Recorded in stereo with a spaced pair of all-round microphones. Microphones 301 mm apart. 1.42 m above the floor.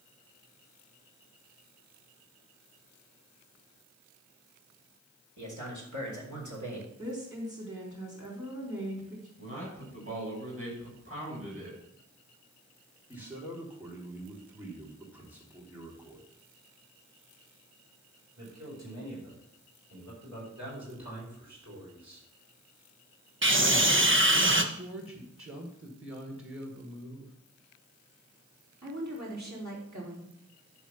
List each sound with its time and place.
5.4 s a man speaking: 85° right, 4 m; by 6.9 s 80° right, 3.5 m
7.0 s a woman speaking: 5° right (ahead or behind), 4.5 m
9.4 s a man speaking: 50° right (ahead or behind), 7.5 m
13.1 s a man speaking: 5° right (ahead or behind), 3.5 m
18.4 s a man speaking: 65° right (ahead or behind), 7 m
20.6 s a man speaking: 70° right (ahead or behind), 6 m
23.4 s a scream: 40° right (ahead or behind), 1.4 m
24.7 s a woman speaking: 45° right (ahead or behind), 2 m
28.8 s a woman speaking: 70° right (ahead or behind), 4 m